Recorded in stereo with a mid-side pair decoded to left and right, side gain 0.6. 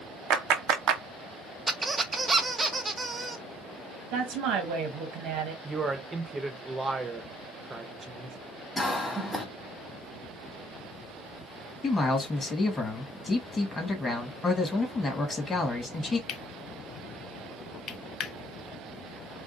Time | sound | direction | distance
0.3 | a clap | 60° right | 0.7 m
1.7 | a squeak | 25° right | 0.6 m
4.1 | a woman speaking | 70° right | 1.2 m
5.6 | a man speaking | 20° right | 0.8 m
8.8 | a cough | 5° left | 1.1 m
11.8 | a man speaking | 25° left | 1.4 m
16.3 | cutlery clinking | 50° left | 0.5 m